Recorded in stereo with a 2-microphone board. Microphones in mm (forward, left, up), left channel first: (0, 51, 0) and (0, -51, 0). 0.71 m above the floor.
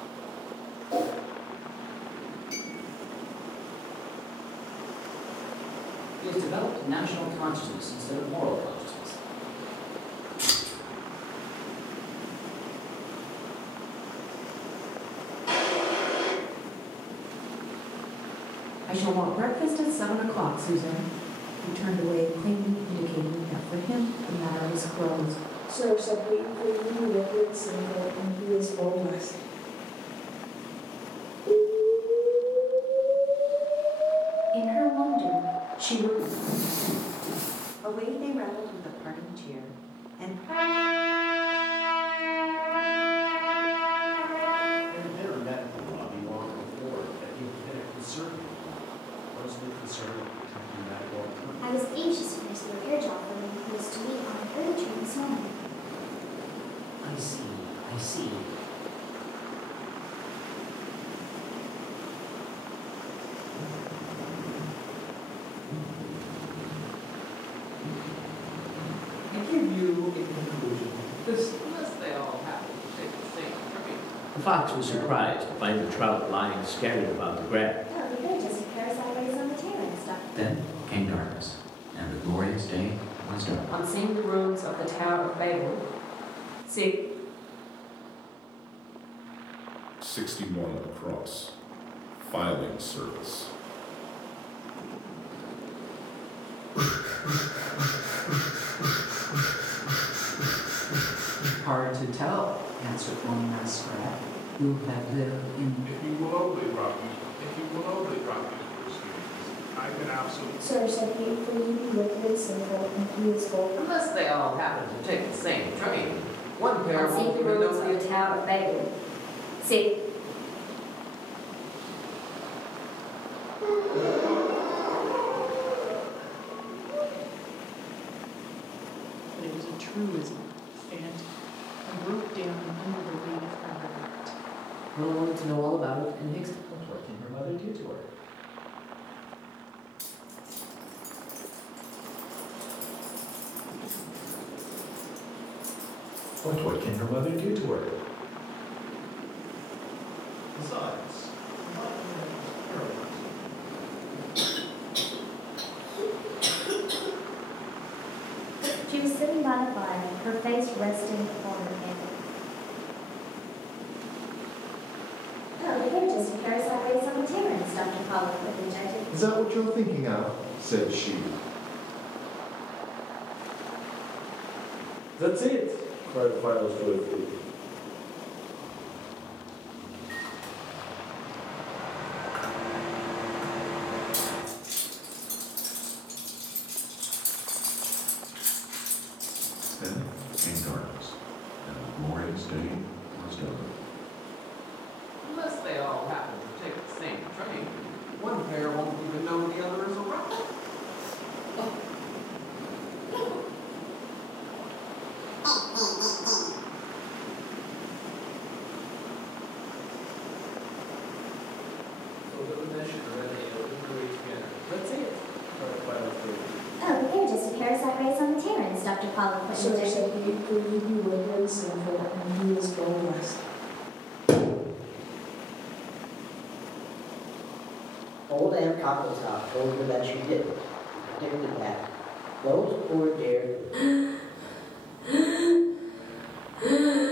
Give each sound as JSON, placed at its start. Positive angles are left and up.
{"t": 0.9, "sound": "a whoosh", "side_deg": -45, "distance_m": 0.8}
{"t": 2.5, "sound": "a clink", "side_deg": -40, "distance_m": 1.2}
{"t": 6.2, "sound": "a man speaking", "side_deg": -15, "distance_m": 1.4}
{"t": 10.4, "sound": "scissors", "side_deg": -20, "distance_m": 0.8}
{"t": 15.5, "sound": "a drawer", "side_deg": 60, "distance_m": 1.3}
{"t": 18.9, "sound": "a woman speaking", "side_deg": -20, "distance_m": 0.8}
{"t": 25.7, "sound": "a woman speaking", "side_deg": 10, "distance_m": 0.9}
{"t": 31.5, "sound": "an explosion", "side_deg": -30, "distance_m": 0.7}
{"t": 34.5, "sound": "a woman speaking", "side_deg": 40, "distance_m": 1.2}
{"t": 36.2, "sound": "footsteps", "side_deg": -45, "distance_m": 0.9}
{"t": 37.8, "sound": "a woman speaking", "side_deg": 10, "distance_m": 0.9}
{"t": 40.5, "sound": "a trumpet", "side_deg": 55, "distance_m": 1.3}
{"t": 44.9, "sound": "a man speaking", "side_deg": -25, "distance_m": 1.7}
{"t": 51.6, "sound": "a woman speaking", "side_deg": 50, "distance_m": 0.7}
{"t": 57.0, "sound": "a man speaking", "side_deg": -50, "distance_m": 0.9}
{"t": 63.6, "sound": "a phone buzzing", "side_deg": -55, "distance_m": 1.0}
{"t": 69.3, "sound": "a man speaking", "side_deg": 50, "distance_m": 1.2}
{"t": 71.6, "sound": "a woman speaking", "side_deg": 5, "distance_m": 0.7}
{"t": 74.3, "sound": "a man speaking", "side_deg": 5, "distance_m": 0.5}
{"t": 77.9, "sound": "a woman speaking", "side_deg": 45, "distance_m": 1.4}
{"t": 80.3, "sound": "a man speaking", "side_deg": -15, "distance_m": 0.8}
{"t": 83.7, "sound": "a woman speaking", "side_deg": 35, "distance_m": 0.7}
{"t": 90.0, "sound": "a man speaking", "side_deg": 0, "distance_m": 0.6}
{"t": 96.8, "sound": "breathing", "side_deg": 80, "distance_m": 0.9}
{"t": 101.6, "sound": "a woman speaking", "side_deg": -40, "distance_m": 1.6}
{"t": 105.8, "sound": "a woman speaking", "side_deg": -15, "distance_m": 0.7}
{"t": 107.4, "sound": "a woman speaking", "side_deg": 5, "distance_m": 0.8}
{"t": 110.6, "sound": "a woman speaking", "side_deg": -15, "distance_m": 1.0}
{"t": 113.8, "sound": "a woman speaking", "side_deg": -20, "distance_m": 0.8}
{"t": 116.9, "sound": "a woman speaking", "side_deg": 35, "distance_m": 1.5}
{"t": 123.6, "sound": "a gasp", "side_deg": -30, "distance_m": 0.5}
{"t": 129.4, "sound": "a woman speaking", "side_deg": 0, "distance_m": 0.5}
{"t": 134.9, "sound": "a man speaking", "side_deg": -5, "distance_m": 0.6}
{"t": 136.7, "sound": "a man speaking", "side_deg": -45, "distance_m": 1.3}
{"t": 140.0, "sound": "keys jangling", "side_deg": -35, "distance_m": 0.8}
{"t": 146.4, "sound": "a man speaking", "side_deg": -5, "distance_m": 1.0}
{"t": 150.5, "sound": "a man speaking", "side_deg": 25, "distance_m": 1.2}
{"t": 154.3, "sound": "a cough", "side_deg": -40, "distance_m": 1.0}
{"t": 158.9, "sound": "a woman speaking", "side_deg": -25, "distance_m": 0.5}
{"t": 165.6, "sound": "a woman speaking", "side_deg": -20, "distance_m": 1.1}
{"t": 169.1, "sound": "a man speaking", "side_deg": -25, "distance_m": 0.5}
{"t": 175.2, "sound": "a man speaking", "side_deg": -25, "distance_m": 1.1}
{"t": 178.6, "sound": "a microwave", "side_deg": -10, "distance_m": 0.5}
{"t": 184.1, "sound": "keys jangling", "side_deg": -35, "distance_m": 1.1}
{"t": 189.8, "sound": "a man speaking", "side_deg": -15, "distance_m": 0.9}
{"t": 195.2, "sound": "a woman speaking", "side_deg": -15, "distance_m": 0.5}
{"t": 200.3, "sound": "crying", "side_deg": 75, "distance_m": 0.7}
{"t": 205.4, "sound": "laughter", "side_deg": 20, "distance_m": 0.6}
{"t": 212.3, "sound": "a man speaking", "side_deg": -15, "distance_m": 1.3}
{"t": 214.7, "sound": "a man speaking", "side_deg": 25, "distance_m": 0.5}
{"t": 216.8, "sound": "a woman speaking", "side_deg": 25, "distance_m": 0.7}
{"t": 219.5, "sound": "a woman speaking", "side_deg": 10, "distance_m": 1.2}
{"t": 224.3, "sound": "a thud", "side_deg": 45, "distance_m": 1.0}
{"t": 228.3, "sound": "a man speaking", "side_deg": 40, "distance_m": 1.3}
{"t": 233.7, "sound": "breathing", "side_deg": 55, "distance_m": 0.6}